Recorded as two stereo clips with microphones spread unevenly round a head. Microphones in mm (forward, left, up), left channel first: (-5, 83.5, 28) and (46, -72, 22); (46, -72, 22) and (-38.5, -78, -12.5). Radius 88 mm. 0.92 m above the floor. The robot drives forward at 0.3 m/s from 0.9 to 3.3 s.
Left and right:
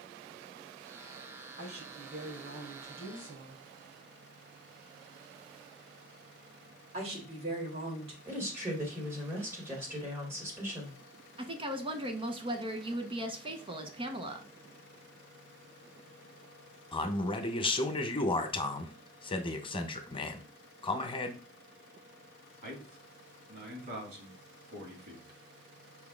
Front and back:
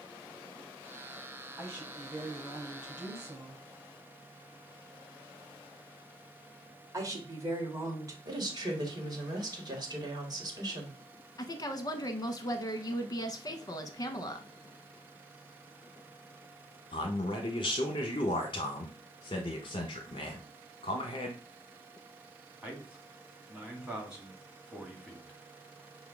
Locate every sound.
1.6 s a woman speaking: 100° right, 3.5 m; by 3.6 s 110° right, 3.5 m
6.9 s a woman speaking: 130° right, 1.6 m
8.2 s a woman speaking: 150° right, 1.6 m
11.4 s a woman speaking: 50° right, 0.7 m
16.9 s a man speaking: 60° left, 0.7 m
22.6 s a man speaking: 105° right, 1.8 m